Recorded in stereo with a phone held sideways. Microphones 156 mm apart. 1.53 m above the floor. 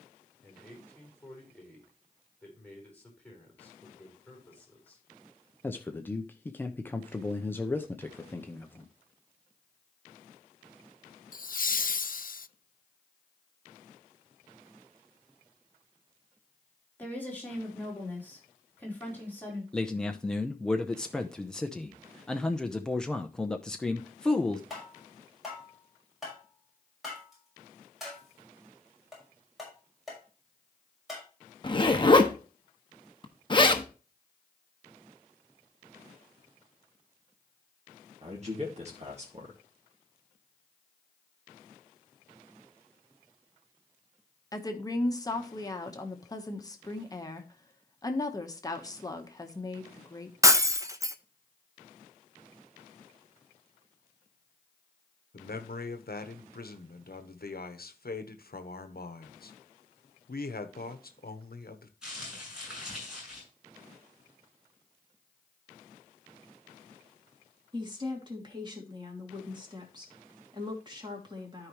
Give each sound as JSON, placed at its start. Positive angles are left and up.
{"t": 0.4, "sound": "a man speaking", "side_deg": 10, "distance_m": 5.0}
{"t": 5.6, "sound": "a man speaking", "side_deg": 15, "distance_m": 0.7}
{"t": 11.3, "sound": "laughter", "side_deg": 65, "distance_m": 0.5}
{"t": 17.0, "sound": "a woman speaking", "side_deg": 10, "distance_m": 4.0}
{"t": 19.7, "sound": "a man speaking", "side_deg": 5, "distance_m": 0.7}
{"t": 24.7, "sound": "tapping", "side_deg": 0, "distance_m": 6.0}
{"t": 31.6, "sound": "a zipper", "side_deg": 30, "distance_m": 1.1}
{"t": 38.2, "sound": "a man speaking", "side_deg": -45, "distance_m": 2.0}
{"t": 44.5, "sound": "a woman speaking", "side_deg": 25, "distance_m": 1.2}
{"t": 50.4, "sound": "breaking glass", "side_deg": -20, "distance_m": 0.6}
{"t": 55.3, "sound": "a man speaking", "side_deg": 80, "distance_m": 1.1}
{"t": 62.0, "sound": "crumpling", "side_deg": -5, "distance_m": 7.0}
{"t": 67.7, "sound": "a woman speaking", "side_deg": -30, "distance_m": 2.5}